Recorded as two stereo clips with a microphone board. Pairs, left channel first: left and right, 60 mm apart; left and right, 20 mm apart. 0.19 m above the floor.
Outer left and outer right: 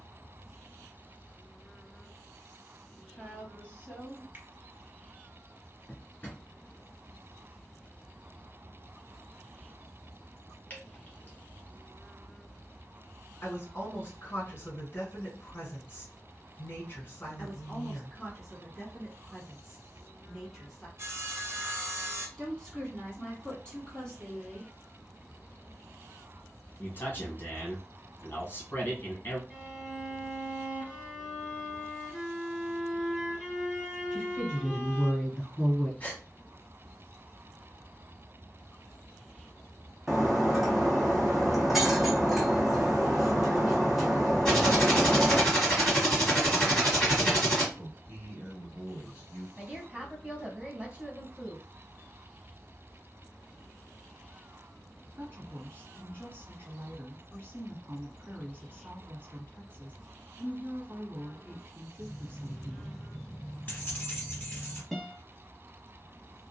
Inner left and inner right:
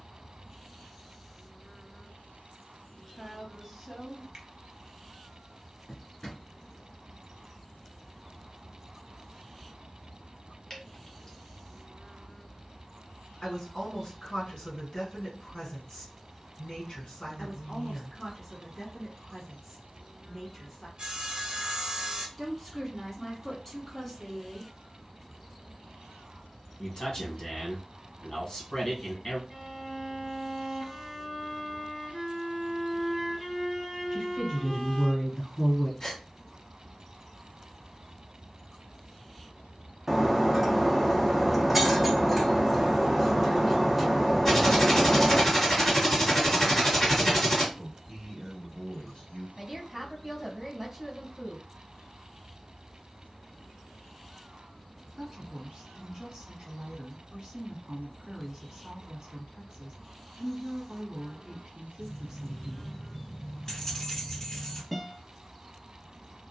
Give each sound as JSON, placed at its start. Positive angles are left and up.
{"t": 3.0, "sound": "a woman speaking", "side_deg": -20, "distance_m": 1.6}
{"t": 4.3, "sound": "a finger snap", "side_deg": -30, "distance_m": 0.9}
{"t": 5.9, "sound": "a drawer", "side_deg": 35, "distance_m": 1.5}
{"t": 10.7, "sound": "dripping", "side_deg": 30, "distance_m": 1.2}
{"t": 13.4, "sound": "a woman speaking", "side_deg": 45, "distance_m": 1.7}
{"t": 17.4, "sound": "a woman speaking", "side_deg": 0, "distance_m": 1.7}
{"t": 21.0, "sound": "sawing", "side_deg": -50, "distance_m": 1.3}
{"t": 22.4, "sound": "a woman speaking", "side_deg": 15, "distance_m": 1.5}
{"t": 26.8, "sound": "a man speaking", "side_deg": 35, "distance_m": 1.2}
{"t": 29.5, "sound": "a violin", "side_deg": 5, "distance_m": 1.4}
{"t": 34.1, "sound": "a woman speaking", "side_deg": 20, "distance_m": 1.8}
{"t": 36.0, "sound": "a gasp", "side_deg": 25, "distance_m": 0.9}
{"t": 40.1, "sound": "breaking glass", "side_deg": 0, "distance_m": 0.7}
{"t": 44.5, "sound": "typing on a keyboard", "side_deg": 15, "distance_m": 1.9}
{"t": 47.8, "sound": "a man speaking", "side_deg": 40, "distance_m": 1.8}
{"t": 49.6, "sound": "a woman speaking", "side_deg": -25, "distance_m": 1.1}
{"t": 55.2, "sound": "a woman speaking", "side_deg": -35, "distance_m": 1.5}
{"t": 62.0, "sound": "keys jangling", "side_deg": 30, "distance_m": 1.5}
{"t": 64.9, "sound": "a guitar", "side_deg": 5, "distance_m": 0.8}